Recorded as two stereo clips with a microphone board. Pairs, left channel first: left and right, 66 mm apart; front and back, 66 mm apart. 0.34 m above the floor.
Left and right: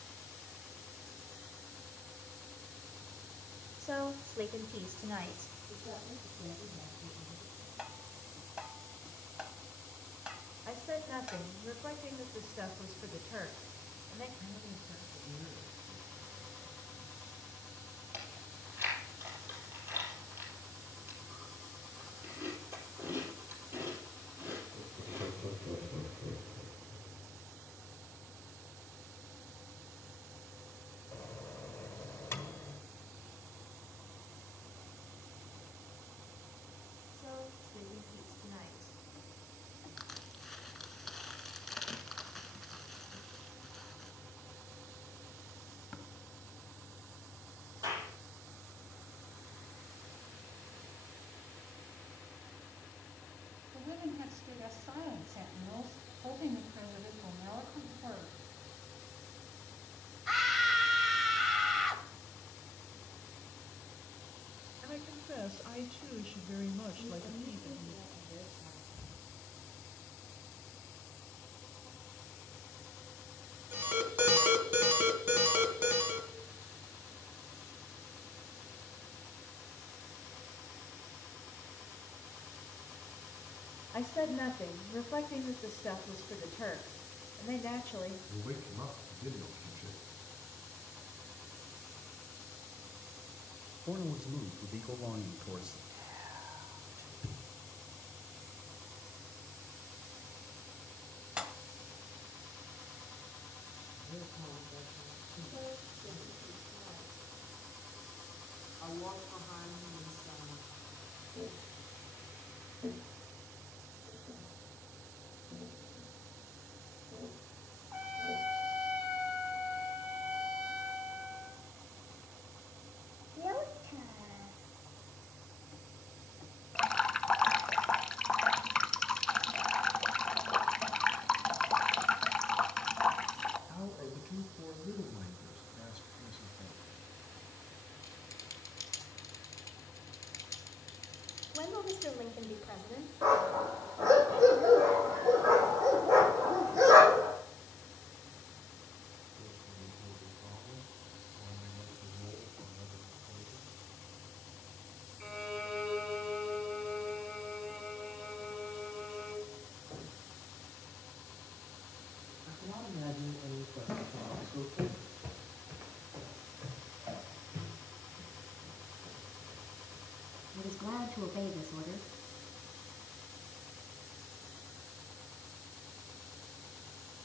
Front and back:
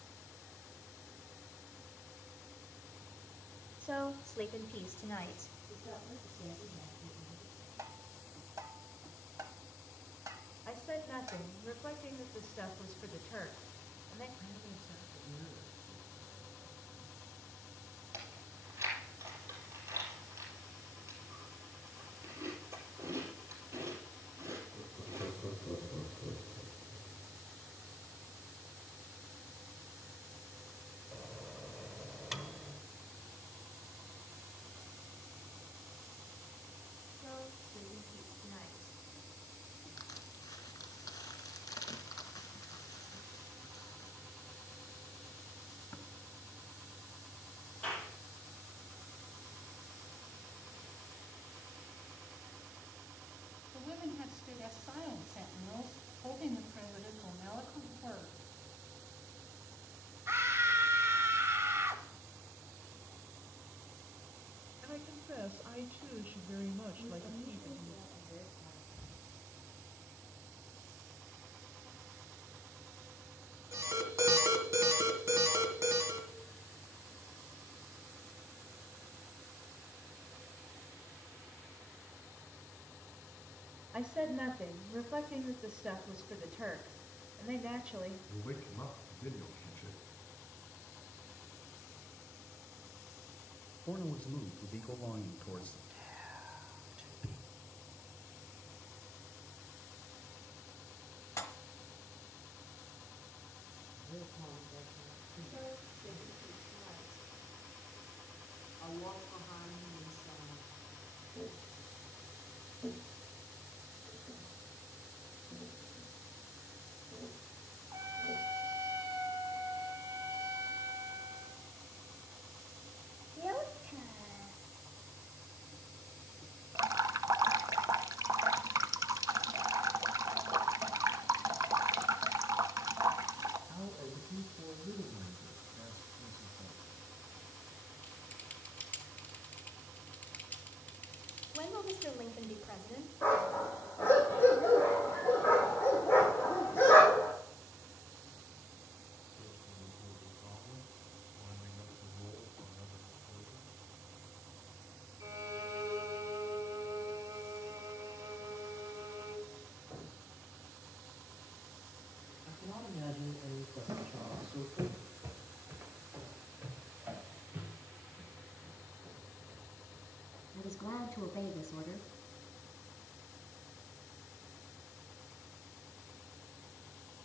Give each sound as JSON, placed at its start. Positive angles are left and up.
{"t": 3.8, "sound": "a woman speaking", "azimuth_deg": -165, "distance_m": 0.9}
{"t": 5.7, "sound": "a woman speaking", "azimuth_deg": -60, "distance_m": 4.5}
{"t": 7.8, "sound": "tapping", "azimuth_deg": -165, "distance_m": 1.0}
{"t": 10.7, "sound": "a woman speaking", "azimuth_deg": -50, "distance_m": 1.5}
{"t": 14.4, "sound": "a man speaking", "azimuth_deg": -55, "distance_m": 4.0}
{"t": 18.1, "sound": "chewing", "azimuth_deg": -135, "distance_m": 3.5}
{"t": 24.7, "sound": "laughter", "azimuth_deg": -90, "distance_m": 9.0}
{"t": 31.1, "sound": "a microwave", "azimuth_deg": 95, "distance_m": 1.4}
{"t": 37.1, "sound": "a woman speaking", "azimuth_deg": -60, "distance_m": 3.5}
{"t": 40.0, "sound": "crushing", "azimuth_deg": 5, "distance_m": 1.1}
{"t": 45.9, "sound": "tapping", "azimuth_deg": 5, "distance_m": 1.4}
{"t": 47.8, "sound": "a clap", "azimuth_deg": -70, "distance_m": 7.0}
{"t": 53.7, "sound": "a woman speaking", "azimuth_deg": -105, "distance_m": 2.0}
{"t": 60.3, "sound": "a scream", "azimuth_deg": 180, "distance_m": 1.6}
{"t": 64.8, "sound": "a woman speaking", "azimuth_deg": -160, "distance_m": 1.0}
{"t": 67.0, "sound": "a woman speaking", "azimuth_deg": -90, "distance_m": 6.0}
{"t": 68.8, "sound": "a thud", "azimuth_deg": -80, "distance_m": 10.0}
{"t": 73.7, "sound": "an alarm", "azimuth_deg": -145, "distance_m": 2.0}
{"t": 83.9, "sound": "a woman speaking", "azimuth_deg": 130, "distance_m": 1.1}
{"t": 88.3, "sound": "a man speaking", "azimuth_deg": -50, "distance_m": 3.5}
{"t": 93.9, "sound": "a man speaking", "azimuth_deg": -30, "distance_m": 1.1}
{"t": 95.9, "sound": "whispering", "azimuth_deg": -105, "distance_m": 3.0}
{"t": 101.4, "sound": "a pop", "azimuth_deg": -20, "distance_m": 1.0}
{"t": 103.9, "sound": "a man speaking", "azimuth_deg": -70, "distance_m": 7.0}
{"t": 105.4, "sound": "a woman speaking", "azimuth_deg": -100, "distance_m": 8.0}
{"t": 108.8, "sound": "a woman speaking", "azimuth_deg": 10, "distance_m": 2.5}
{"t": 111.3, "sound": "tapping", "azimuth_deg": -95, "distance_m": 8.0}
{"t": 117.9, "sound": "a trumpet", "azimuth_deg": -165, "distance_m": 1.4}
{"t": 123.4, "sound": "a child speaking", "azimuth_deg": -115, "distance_m": 0.7}
{"t": 126.8, "sound": "dripping", "azimuth_deg": 165, "distance_m": 0.5}
{"t": 133.7, "sound": "a man speaking", "azimuth_deg": -160, "distance_m": 1.9}
{"t": 138.0, "sound": "typing on a keyboard", "azimuth_deg": 60, "distance_m": 0.9}
{"t": 141.5, "sound": "a woman speaking", "azimuth_deg": 65, "distance_m": 1.3}
{"t": 143.2, "sound": "a dog barking", "azimuth_deg": -60, "distance_m": 6.0}
{"t": 149.4, "sound": "a man speaking", "azimuth_deg": -135, "distance_m": 3.0}
{"t": 155.2, "sound": "a violin", "azimuth_deg": -175, "distance_m": 1.6}
{"t": 159.9, "sound": "a cupboard door", "azimuth_deg": -115, "distance_m": 6.0}
{"t": 162.4, "sound": "a woman speaking", "azimuth_deg": -95, "distance_m": 9.0}
{"t": 163.9, "sound": "footsteps", "azimuth_deg": 170, "distance_m": 0.9}
{"t": 170.5, "sound": "a woman speaking", "azimuth_deg": -30, "distance_m": 2.5}